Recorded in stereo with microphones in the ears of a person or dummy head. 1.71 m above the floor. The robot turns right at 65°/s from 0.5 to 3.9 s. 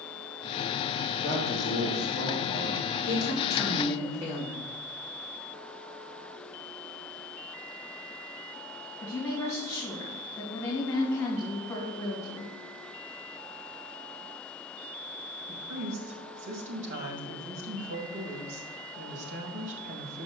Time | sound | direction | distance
1.2 | a man speaking | 25° left | 2 m
3.0 | a woman speaking | 155° left | 3 m
9.0 | a woman speaking | 15° left (ahead or behind) | 1.9 m
15.5 | a woman speaking | 65° right (ahead or behind) | 2.5 m